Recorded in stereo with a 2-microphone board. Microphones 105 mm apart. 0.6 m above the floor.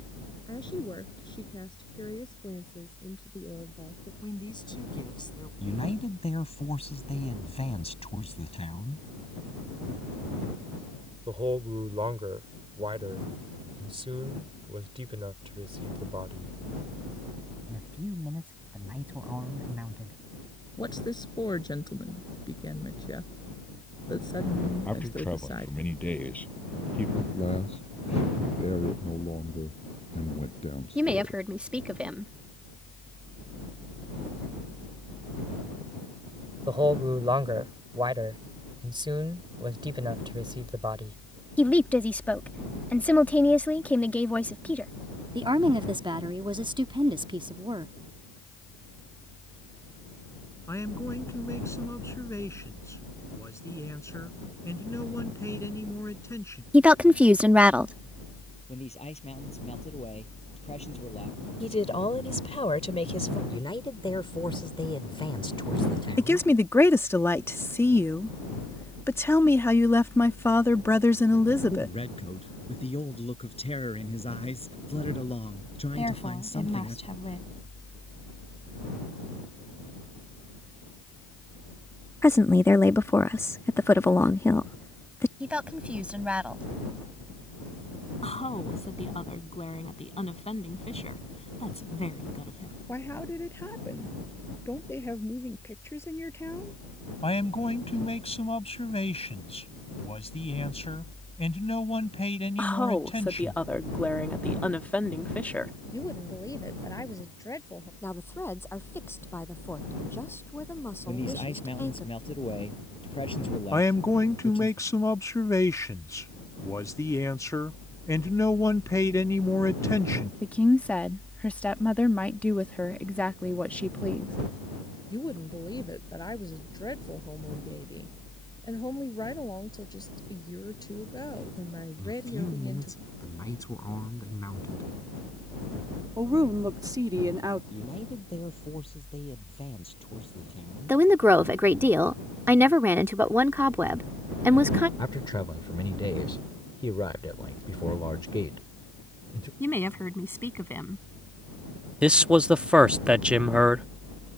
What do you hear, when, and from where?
0.5 s a woman speaking: 45° left (ahead or behind)
4.2 s a woman speaking: 45° left (ahead or behind)
5.6 s a man speaking: 75° left (ahead or behind)
11.3 s a man speaking: 60° right (ahead or behind)
17.7 s a man speaking: 15° right (ahead or behind)
20.8 s a woman speaking: 40° left (ahead or behind)
24.9 s a man speaking: 15° left (ahead or behind)
27.2 s a man speaking: 80° left
30.9 s a woman speaking: 10° right (ahead or behind)
36.7 s a man speaking: 50° right (ahead or behind)
41.6 s a woman speaking: 15° left (ahead or behind)
45.4 s a woman speaking: 50° right (ahead or behind)
50.7 s a man speaking: 25° left (ahead or behind)
56.7 s a woman speaking: 15° right (ahead or behind)
58.7 s a man speaking: 85° left
61.6 s a woman speaking: 70° left (ahead or behind)
63.5 s a man speaking: 50° left (ahead or behind)
66.2 s a woman speaking: 25° left (ahead or behind)
71.7 s a man speaking: 70° left (ahead or behind)
76.0 s a woman speaking: 75° left (ahead or behind)
82.2 s a woman speaking: 25° left (ahead or behind)
85.4 s a woman speaking: 10° right (ahead or behind)
88.2 s a woman speaking: 75° left (ahead or behind)
92.9 s a woman speaking: 25° left (ahead or behind)
97.2 s a man speaking: 75° left (ahead or behind)
102.6 s a woman speaking: 15° left (ahead or behind)
105.9 s a woman speaking: 30° left (ahead or behind)
108.0 s a woman speaking: 20° left (ahead or behind)
111.1 s a man speaking: 55° left (ahead or behind)
113.7 s a man speaking: 30° left (ahead or behind)
120.4 s a woman speaking: 10° left (ahead or behind)
125.1 s a woman speaking: 40° left (ahead or behind)
132.0 s a man speaking: 35° left (ahead or behind)
136.2 s a woman speaking: 35° right (ahead or behind)
137.7 s a man speaking: 65° left (ahead or behind)
140.9 s a woman speaking: 20° right (ahead or behind)
145.0 s a man speaking: 45° left (ahead or behind)
149.6 s a woman speaking: 20° left (ahead or behind)
152.0 s a man speaking: 10° right (ahead or behind)